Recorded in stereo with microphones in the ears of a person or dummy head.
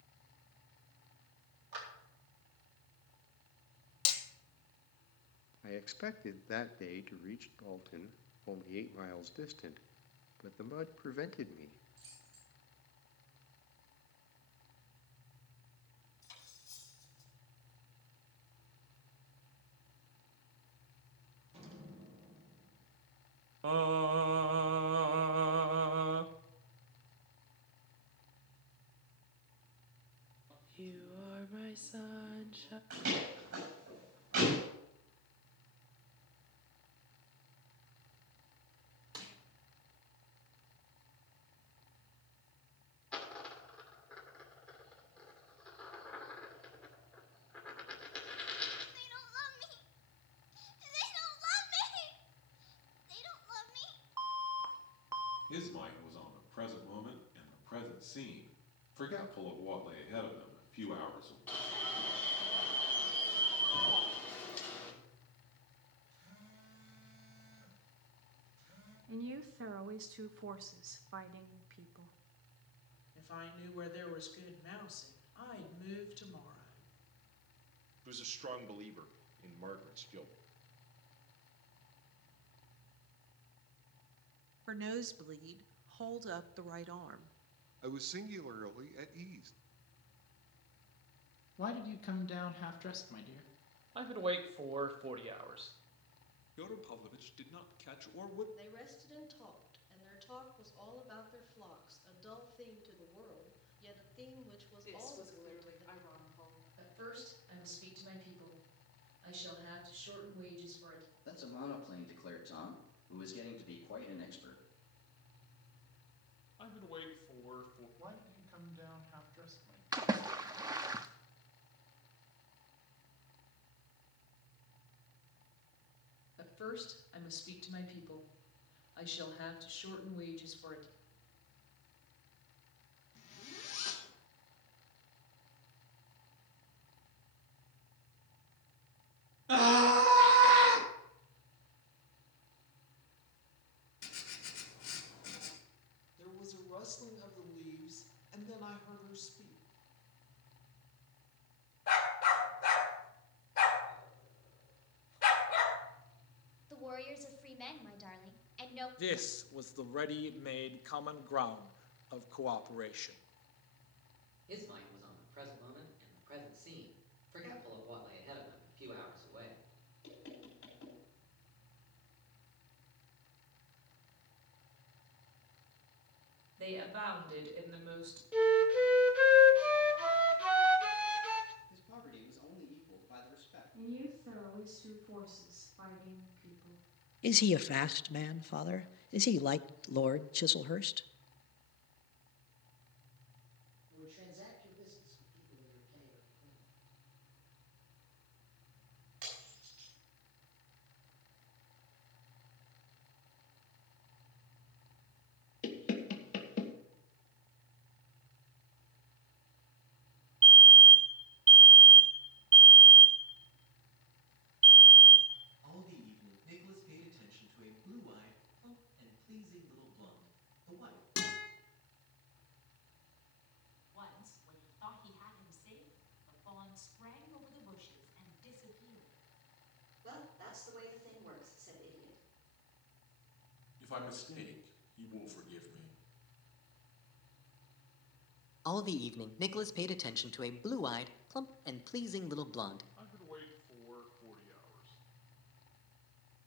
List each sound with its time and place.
1.7 s a clap: 65° right (ahead or behind), 4 m
4.0 s hammering: 30° left (ahead or behind), 1.3 m
5.6 s a man speaking: 60° left (ahead or behind), 0.5 m
12.0 s keys jangling: 80° right, 3.5 m
16.2 s cutlery clinking: 20° left (ahead or behind), 5 m
21.5 s an explosion: 40° right (ahead or behind), 2.5 m
23.6 s singing: 85° right, 0.8 m
30.5 s singing: 10° right (ahead or behind), 0.6 m
32.9 s a door slam: 75° right (ahead or behind), 6.5 m
39.1 s crushing: 25° right (ahead or behind), 4 m
43.1 s a dropped coin: 5° left (ahead or behind), 2.5 m
49.0 s crying: 75° left (ahead or behind), 0.6 m
54.2 s an alarm: 20° right (ahead or behind), 1.0 m
55.5 s a man speaking: 70° left (ahead or behind), 1.9 m
61.5 s an alarm: 10° left (ahead or behind), 3 m
66.1 s a phone buzzing: 60° right (ahead or behind), 4.5 m
69.1 s a woman speaking: 70° right (ahead or behind), 0.9 m
73.2 s a woman speaking: 70° left (ahead or behind), 2.5 m
78.0 s a man speaking: 45° right (ahead or behind), 1.1 m
84.7 s a woman speaking: 70° right (ahead or behind), 0.6 m
87.8 s a man speaking: 60° right (ahead or behind), 0.6 m
91.6 s a man speaking: 50° left (ahead or behind), 1.2 m
94.0 s a man speaking: 35° right (ahead or behind), 1.1 m
96.6 s a man speaking: 65° left (ahead or behind), 1.5 m
98.5 s a woman speaking: centre (ahead or behind), 3 m
104.8 s a woman speaking: 15° left (ahead or behind), 4.5 m
106.8 s a woman speaking: 80° right, 7.5 m
111.2 s a man speaking: 70° left (ahead or behind), 2 m
116.6 s a man speaking: 25° left (ahead or behind), 2.5 m
118.0 s a man speaking: 20° right (ahead or behind), 3 m
119.9 s a splash: 20° right (ahead or behind), 0.6 m
126.4 s a woman speaking: 70° left (ahead or behind), 2 m
133.2 s a zipper: 40° left (ahead or behind), 1.5 m
139.5 s a scream: 85° right, 3 m
144.0 s writing: 80° left, 2.5 m
146.2 s a woman speaking: 35° left (ahead or behind), 3 m
151.9 s a dog barking: 50° left (ahead or behind), 2.5 m
156.7 s a woman speaking: centre (ahead or behind), 2 m
159.0 s a man speaking: 70° left (ahead or behind), 0.7 m
164.5 s a man speaking: 55° right (ahead or behind), 5 m
170.0 s knocking: 80° left, 4.5 m
176.6 s a woman speaking: 75° right (ahead or behind), 3.5 m
178.3 s a flute: 10° right (ahead or behind), 1.3 m
181.7 s a man speaking: 90° left, 3.5 m
183.7 s a woman speaking: 75° right (ahead or behind), 2.5 m
187.2 s a man speaking: 50° left (ahead or behind), 0.6 m
193.9 s a man speaking: 85° right, 6 m
199.2 s breaking glass: 75° right (ahead or behind), 5.5 m
205.6 s knocking: 50° left (ahead or behind), 1.4 m
210.4 s a fire alarm: 25° right (ahead or behind), 0.5 m
215.6 s a man speaking: 80° right, 8.5 m
221.2 s a guitar: 75° left (ahead or behind), 2.5 m
223.9 s a woman speaking: 80° left, 4.5 m
230.0 s a woman speaking: 55° right (ahead or behind), 5 m
233.8 s a man speaking: 80° left, 3.5 m
238.7 s a man speaking: 20° left (ahead or behind), 0.7 m
243.0 s a man speaking: 10° left (ahead or behind), 1.6 m